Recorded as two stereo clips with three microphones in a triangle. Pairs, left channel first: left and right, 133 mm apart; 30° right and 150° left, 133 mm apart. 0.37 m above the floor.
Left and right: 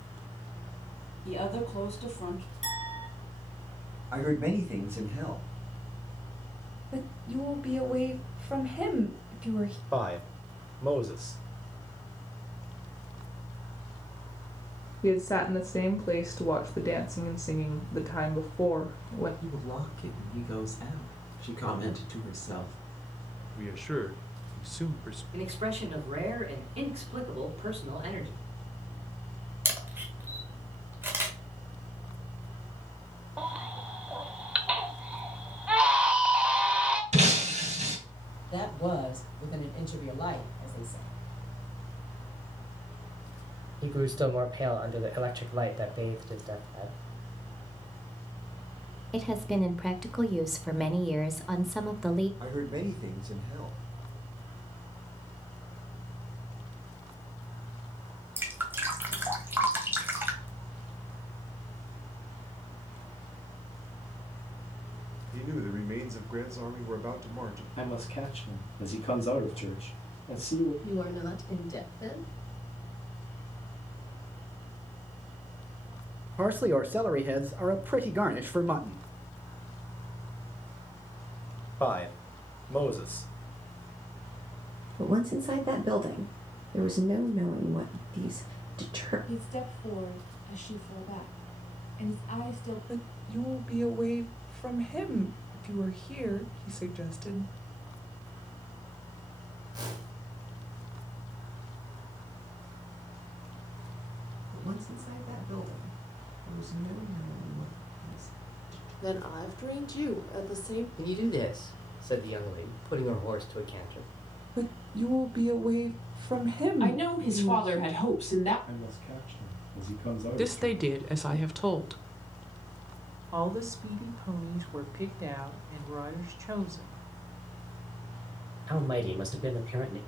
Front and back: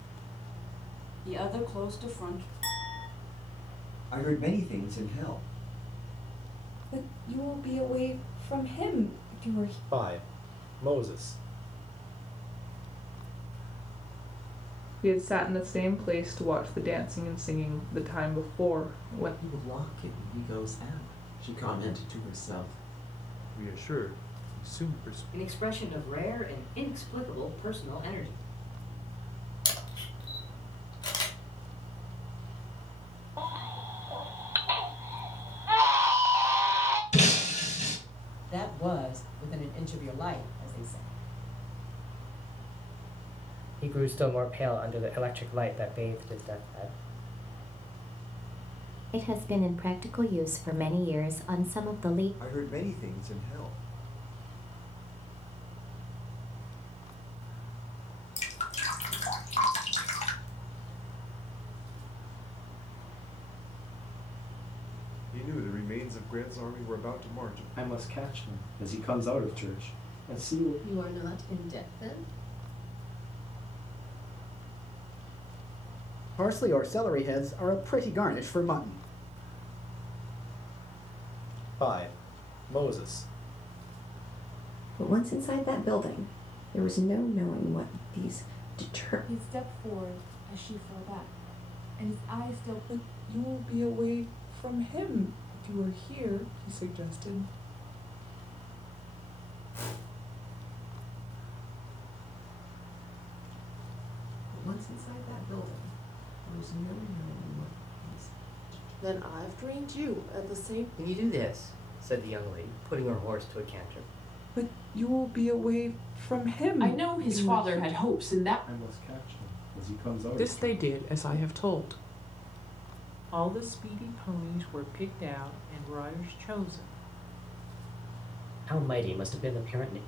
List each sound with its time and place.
1.2 s a woman speaking: 60° left, 2.5 m
2.6 s a clink: 55° left, 2.5 m
4.1 s a man speaking: 20° right, 2.5 m
6.9 s a woman speaking: 10° right, 1.9 m
9.9 s a man speaking: 170° right, 1.0 m
15.0 s a woman speaking: 80° left, 0.9 m
19.4 s a woman speaking: 25° left, 4 m
23.6 s a man speaking: straight ahead, 0.9 m
25.3 s a man speaking: 50° right, 3 m
29.6 s a camera shutter: 30° right, 1.6 m
33.4 s a baby crying: 165° right, 0.9 m
37.1 s breaking glass: 55° right, 3.5 m
38.5 s a woman speaking: 50° left, 2 m
43.8 s a man speaking: 135° right, 1.2 m
49.1 s a woman speaking: 175° right, 0.8 m
52.4 s a man speaking: 80° right, 1.2 m
58.4 s dripping: 15° right, 1.5 m
65.3 s a man speaking: 75° right, 1.4 m
67.8 s a man speaking: 50° left, 3.5 m
70.8 s a woman speaking: 30° left, 1.8 m
76.4 s a man speaking: 40° right, 1.0 m
81.8 s a man speaking: 20° left, 1.2 m
85.0 s a woman speaking: 60° right, 1.0 m
89.3 s a woman speaking: 80° left, 2.5 m
92.9 s a woman speaking: 175° left, 1.1 m
99.7 s a whoosh: 85° right, 1.7 m
104.5 s a woman speaking: 55° right, 3.5 m
109.0 s a woman speaking: 110° left, 1.1 m
111.0 s a man speaking: 105° left, 1.3 m
114.6 s a woman speaking: 110° right, 0.9 m
116.8 s a woman speaking: 65° left, 3 m
118.7 s a man speaking: 80° left, 3 m
120.4 s a woman speaking: straight ahead, 0.8 m
123.3 s a woman speaking: 140° right, 1.0 m
128.7 s a man speaking: 130° right, 1.7 m